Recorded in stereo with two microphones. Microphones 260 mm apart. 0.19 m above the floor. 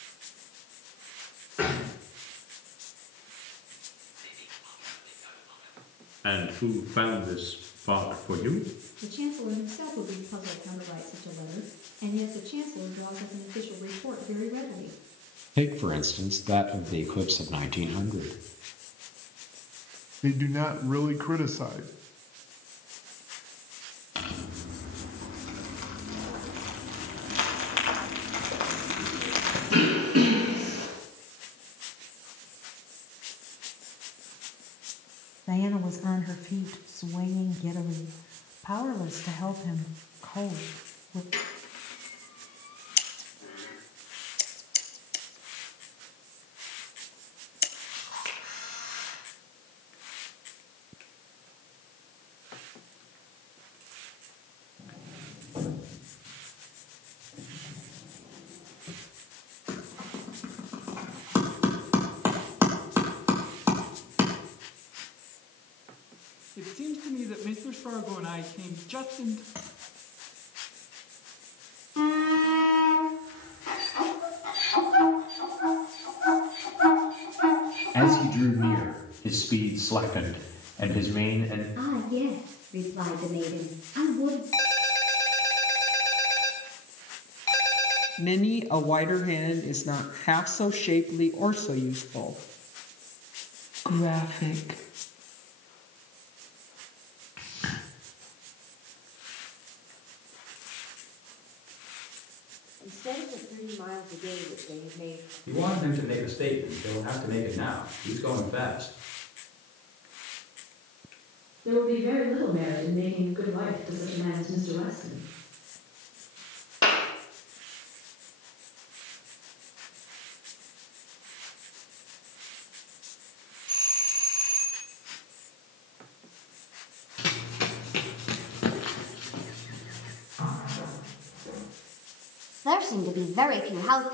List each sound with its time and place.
1.6 s a gunshot: 5° right (ahead or behind), 9 m
4.2 s whispering: 20° right (ahead or behind), 4 m
6.2 s a man speaking: 45° right (ahead or behind), 2 m
9.0 s a woman speaking: 75° right (ahead or behind), 4 m
15.6 s a man speaking: 25° right (ahead or behind), 1.3 m
20.2 s a man speaking: 10° right (ahead or behind), 1.0 m
24.1 s crumpling: 55° right (ahead or behind), 3.5 m
29.7 s throat clearing: 65° right (ahead or behind), 3.5 m
35.5 s a woman speaking: 10° left (ahead or behind), 1.3 m
41.3 s a squeak: 75° left (ahead or behind), 2.5 m
43.0 s scissors: 40° left (ahead or behind), 0.9 m
47.9 s a camera shutter: 50° right (ahead or behind), 6 m
54.8 s a sliding door: 20° right (ahead or behind), 3 m
59.7 s typing on a keyboard: 10° right (ahead or behind), 5 m
66.6 s a man speaking: centre (ahead or behind), 2.5 m
69.5 s tapping: 10° right (ahead or behind), 6 m
72.0 s a shout: 75° right (ahead or behind), 5 m
77.9 s a man speaking: 15° left (ahead or behind), 5 m
81.8 s a woman speaking: 45° right (ahead or behind), 4 m
84.5 s a ringtone: 10° left (ahead or behind), 1.8 m
88.2 s a woman speaking: 25° left (ahead or behind), 1.1 m
93.8 s a woman speaking: 25° left (ahead or behind), 1.2 m
97.4 s a whoosh: 70° right (ahead or behind), 6.5 m
102.8 s a woman speaking: 10° right (ahead or behind), 8 m
105.5 s a man speaking: 80° right, 8.5 m
111.7 s a woman speaking: 65° right (ahead or behind), 7.5 m
116.8 s a clap: 55° right (ahead or behind), 5.5 m
123.7 s a doorbell: 20° right (ahead or behind), 2 m
127.2 s running footsteps: 60° left (ahead or behind), 1.6 m
130.4 s a running tap: 50° right (ahead or behind), 8.5 m
132.7 s a woman speaking: 15° right (ahead or behind), 1.6 m